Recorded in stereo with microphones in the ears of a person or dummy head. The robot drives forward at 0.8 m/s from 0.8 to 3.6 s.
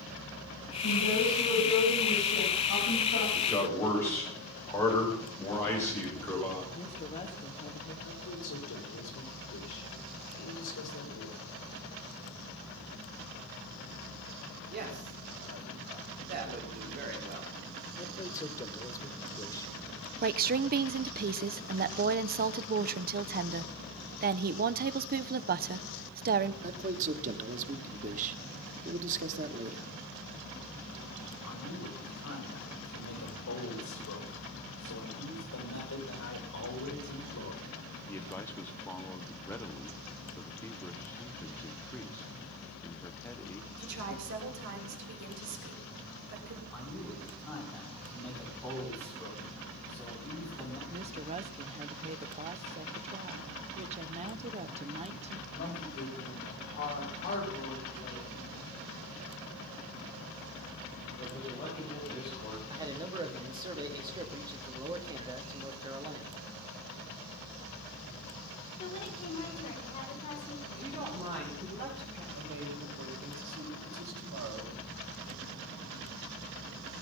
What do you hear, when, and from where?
0.8 s a woman speaking: 70° left (ahead or behind), 6 m; by 3.2 s 55° left (ahead or behind), 7 m
3.3 s a man speaking: 15° left (ahead or behind), 5.5 m
6.7 s a woman speaking: 30° left (ahead or behind), 1.2 m
8.0 s a man speaking: 65° left (ahead or behind), 4 m
14.7 s a man speaking: 50° right (ahead or behind), 2.5 m
18.0 s a man speaking: 20° left (ahead or behind), 1.1 m
20.2 s a woman speaking: 40° right (ahead or behind), 0.6 m
26.6 s a man speaking: 40° right (ahead or behind), 1.2 m
31.4 s a man speaking: 65° left (ahead or behind), 6 m
38.1 s a man speaking: 10° left (ahead or behind), 0.8 m
43.8 s a woman speaking: 60° right (ahead or behind), 4.5 m
46.7 s a man speaking: 10° left (ahead or behind), 9 m
50.9 s a woman speaking: 35° right (ahead or behind), 0.8 m
55.5 s a woman speaking: 45° left (ahead or behind), 5.5 m
61.2 s a man speaking: 25° left (ahead or behind), 4.5 m
62.7 s a man speaking: 20° right (ahead or behind), 1.5 m
68.8 s a woman speaking: 35° left (ahead or behind), 4.5 m
70.7 s a woman speaking: 35° right (ahead or behind), 7 m
72.3 s a man speaking: 60° right (ahead or behind), 5 m